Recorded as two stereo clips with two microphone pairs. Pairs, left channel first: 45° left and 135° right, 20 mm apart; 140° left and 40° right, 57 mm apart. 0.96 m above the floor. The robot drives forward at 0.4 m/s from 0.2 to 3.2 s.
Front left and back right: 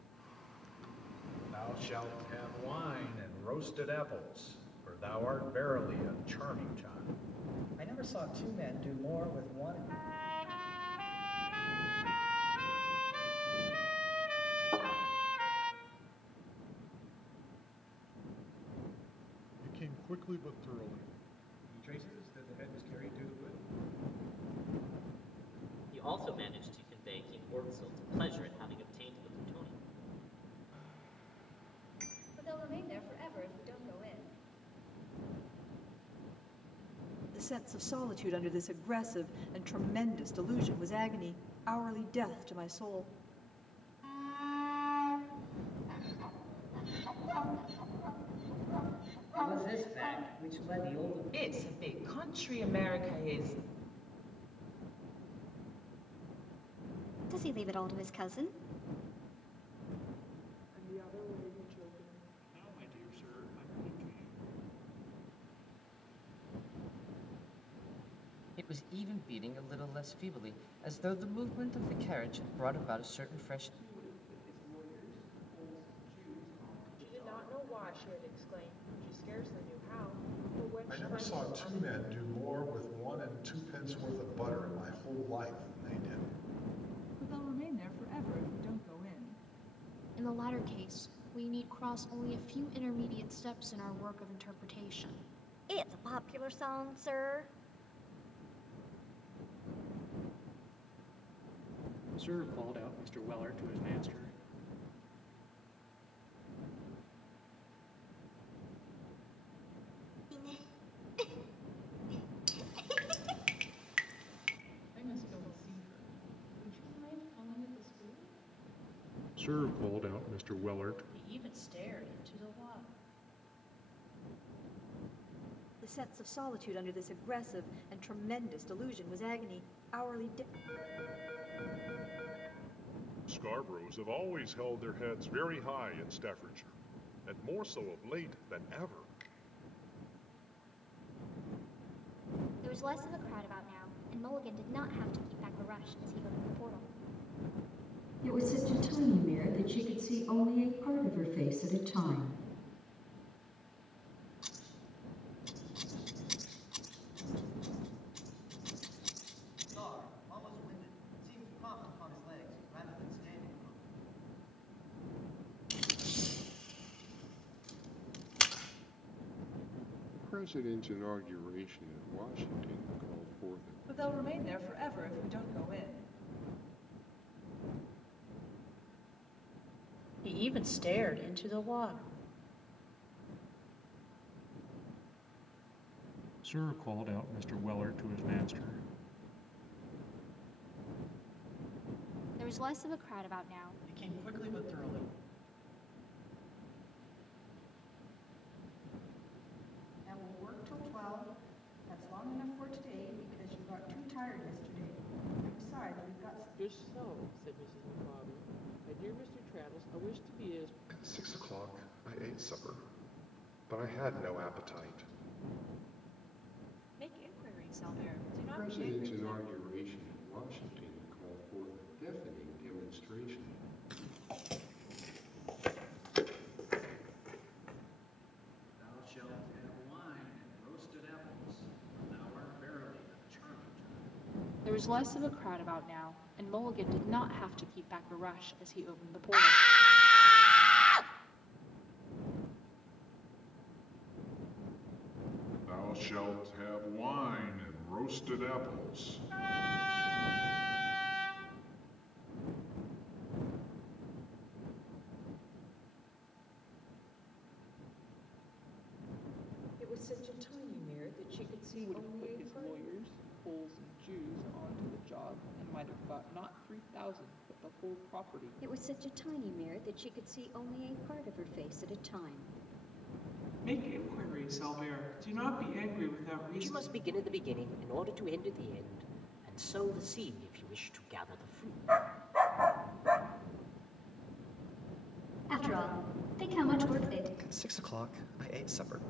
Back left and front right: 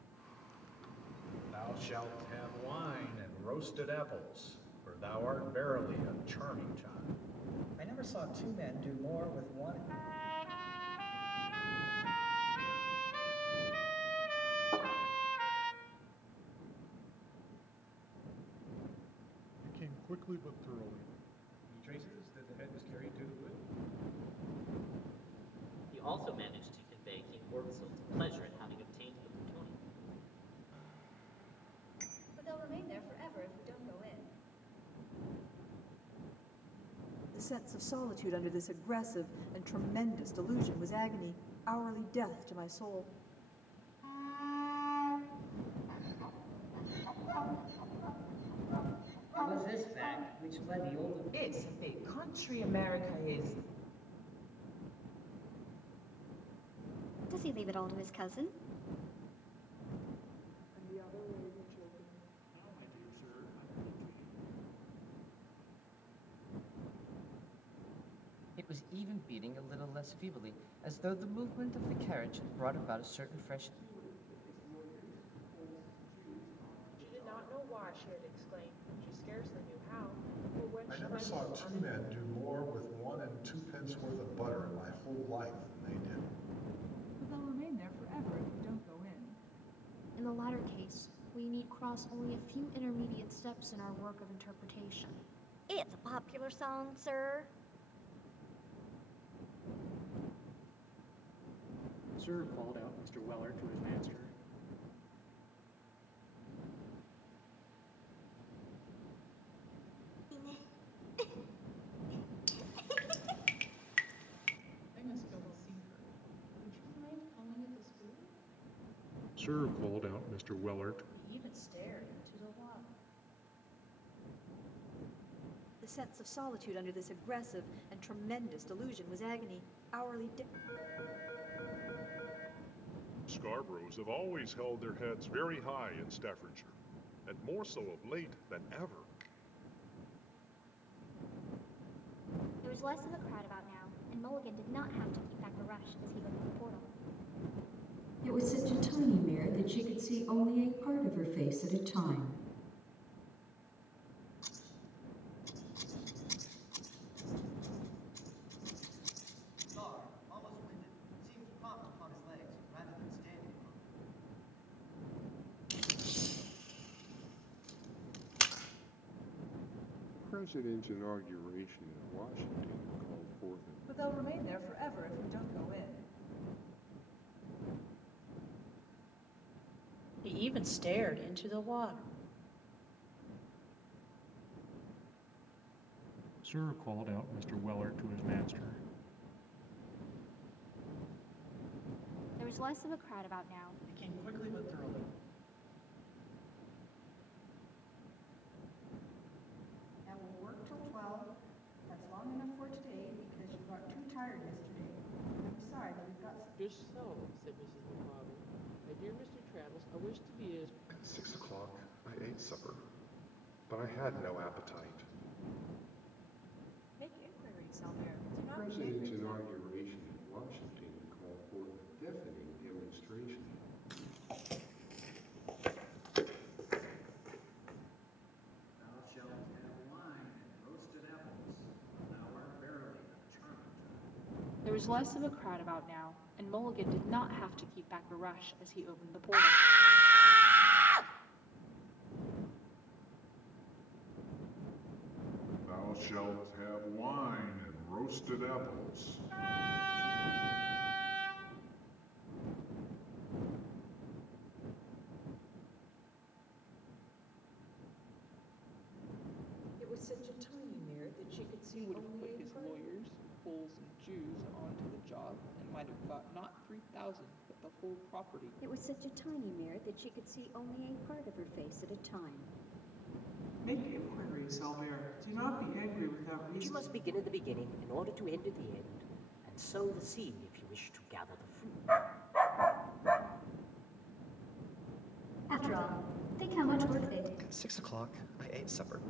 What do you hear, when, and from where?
1.5 s a man speaking: 55° left, 4.5 m; by 7.0 s 65° left, 4.5 m
7.8 s a man speaking: 65° left, 5 m
9.9 s a trumpet: 155° right, 3 m
14.7 s a thud: 135° left, 7.5 m
19.6 s a man speaking: straight ahead, 0.6 m
21.7 s a man speaking: 40° left, 5 m
25.9 s a man speaking: 75° left, 4 m
30.7 s a bicycle bell: 70° left, 4 m
32.4 s a woman speaking: 65° left, 6 m
37.3 s a woman speaking: 160° left, 1.4 m
44.0 s a shout: 145° left, 6 m
49.4 s a man speaking: 40° left, 8 m
51.3 s a woman speaking: 115° left, 4 m
57.3 s a woman speaking: 80° left, 1.3 m
60.7 s a woman speaking: 165° left, 2.5 m
62.4 s a man speaking: 145° left, 9 m
68.6 s a man speaking: 10° left, 0.9 m
73.8 s a woman speaking: 130° left, 8 m
77.0 s a woman speaking: 55° left, 3.5 m
80.9 s a man speaking: 80° left, 7 m
87.2 s a woman speaking: 25° left, 1.5 m
90.2 s a woman speaking: 100° left, 1.7 m
95.7 s a woman speaking: 110° right, 0.5 m
102.2 s a man speaking: 150° left, 2 m
110.3 s laughter: 175° right, 2 m
112.5 s dripping: 155° right, 0.6 m
115.0 s a woman speaking: 55° left, 4 m
119.4 s a man speaking: 140° right, 2.5 m
121.1 s a woman speaking: 135° left, 6 m
125.8 s a woman speaking: 60° left, 1.2 m
130.5 s a phone ringing: 135° left, 8 m
133.3 s a man speaking: 145° right, 0.7 m
139.2 s a finger snap: 70° left, 2.5 m
142.6 s a woman speaking: 165° right, 1.7 m
148.2 s a woman speaking: 45° left, 8 m
154.4 s scissors: 165° left, 5.5 m
159.8 s a man speaking: 65° left, 9.5 m
165.7 s tape being pulled: 70° left, 2.5 m
170.1 s a man speaking: straight behind, 0.8 m
173.9 s a woman speaking: 125° left, 5 m
180.2 s a woman speaking: 50° left, 1.7 m
186.4 s a man speaking: 40° right, 0.8 m
192.4 s a woman speaking: 160° left, 0.7 m
193.9 s a man speaking: 85° left, 6.5 m
200.0 s a woman speaking: 85° left, 6 m
206.6 s a woman speaking: 55° left, 0.8 m
210.9 s a man speaking: 170° left, 3.5 m
217.0 s a woman speaking: 105° left, 3.5 m
218.4 s a man speaking: 90° left, 10 m
223.9 s footsteps: 130° right, 1.6 m; by 227.8 s 70° left, 4 m
228.8 s a man speaking: 105° left, 8.5 m
234.7 s a woman speaking: 80° left, 1.6 m
239.3 s a scream: 15° left, 0.7 m
245.7 s a man speaking: 110° left, 5.5 m
249.3 s a trumpet: 80° left, 6 m
259.8 s a woman speaking: 70° left, 4 m
261.7 s a woman speaking: 135° right, 2.5 m
268.6 s a woman speaking: 170° right, 1.5 m
273.6 s a woman speaking: 125° left, 10 m
276.5 s a man speaking: straight behind, 2 m
281.9 s a dog barking: 155° right, 1.7 m
285.5 s a woman speaking: 95° left, 8.5 m
287.4 s a man speaking: 150° right, 1.0 m